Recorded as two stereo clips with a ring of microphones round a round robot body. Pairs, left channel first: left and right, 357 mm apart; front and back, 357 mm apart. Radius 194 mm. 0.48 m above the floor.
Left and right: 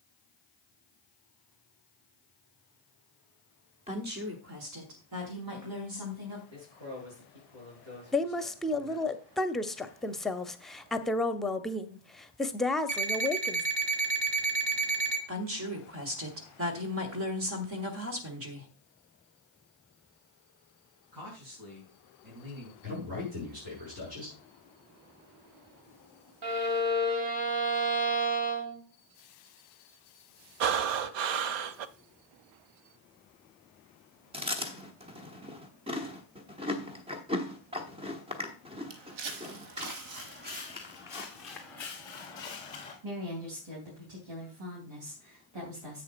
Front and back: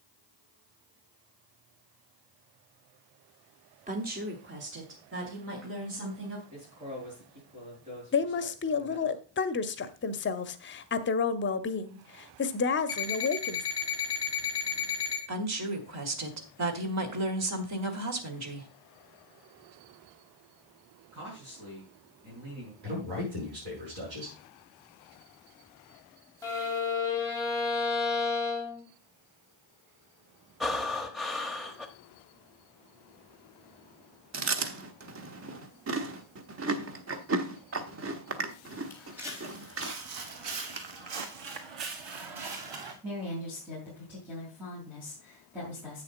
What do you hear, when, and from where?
3.9 s a woman speaking: 140° right, 1.1 m; by 6.4 s 120° right, 3.5 m
6.5 s a man speaking: 105° right, 6 m
8.1 s a woman speaking: straight ahead, 0.9 m
12.9 s an alarm clock: 80° right, 1.9 m
15.3 s a woman speaking: 140° right, 1.7 m
21.1 s a man speaking: 125° right, 4.5 m
22.8 s a man speaking: 145° right, 6 m
26.4 s a violin: 80° right, 1.8 m
30.6 s breathing: 90° right, 0.6 m
34.3 s chewing: 155° right, 1.1 m
38.9 s footsteps: 85° right, 1.2 m; by 42.9 s 165° left, 3 m
43.0 s a woman speaking: 95° right, 3.5 m